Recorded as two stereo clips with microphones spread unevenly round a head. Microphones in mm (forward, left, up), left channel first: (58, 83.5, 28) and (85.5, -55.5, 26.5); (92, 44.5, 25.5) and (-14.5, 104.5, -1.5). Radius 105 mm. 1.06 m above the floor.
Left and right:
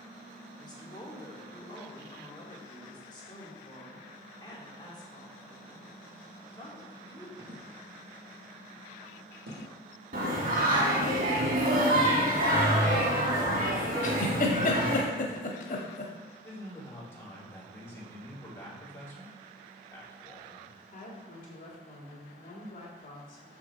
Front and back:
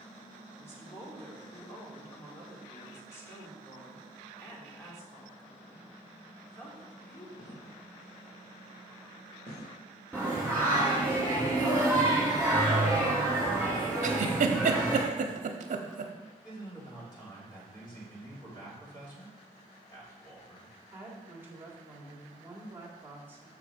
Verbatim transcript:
Mister Mulder, who owned, among other things, the stone floor and the asphalt, felt like you. Isn't it about time that things in Union were back, Professor? Asked Walter. I've come to recommend one black box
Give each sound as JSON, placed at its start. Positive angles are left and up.
{"t": 0.6, "sound": "a woman speaking", "azimuth_deg": 40, "distance_m": 3.0}
{"t": 7.4, "sound": "footsteps", "azimuth_deg": -30, "distance_m": 3.0}
{"t": 10.1, "sound": "singing", "azimuth_deg": -115, "distance_m": 1.5}
{"t": 14.0, "sound": "a giggle", "azimuth_deg": 135, "distance_m": 0.8}
{"t": 16.4, "sound": "a man speaking", "azimuth_deg": 30, "distance_m": 4.0}
{"t": 20.9, "sound": "a woman speaking", "azimuth_deg": 75, "distance_m": 2.5}